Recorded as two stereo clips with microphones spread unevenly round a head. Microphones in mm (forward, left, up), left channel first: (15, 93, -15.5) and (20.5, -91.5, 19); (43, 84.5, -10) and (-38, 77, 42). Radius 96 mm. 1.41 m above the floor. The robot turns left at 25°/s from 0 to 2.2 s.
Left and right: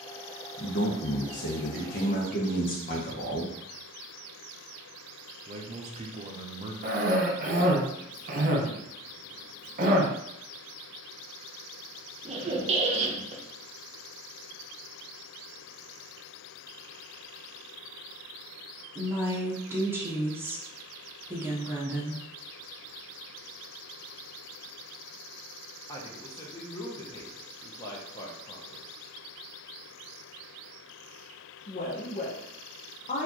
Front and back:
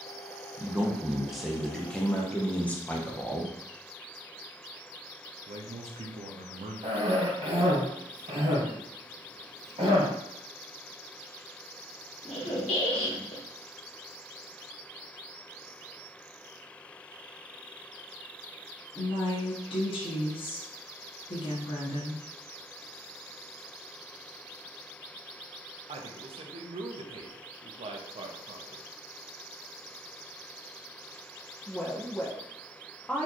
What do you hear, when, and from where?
0.6 s a man speaking: 100° left, 0.8 m; by 3.6 s 60° left, 0.8 m
5.5 s a man speaking: 145° right, 0.6 m
6.8 s a cough: 135° right, 1.0 m
12.2 s a squeak: 60° right, 0.6 m
18.9 s a woman speaking: 10° right, 1.1 m
25.9 s a man speaking: 155° left, 0.7 m
31.7 s a woman speaking: 55° left, 0.6 m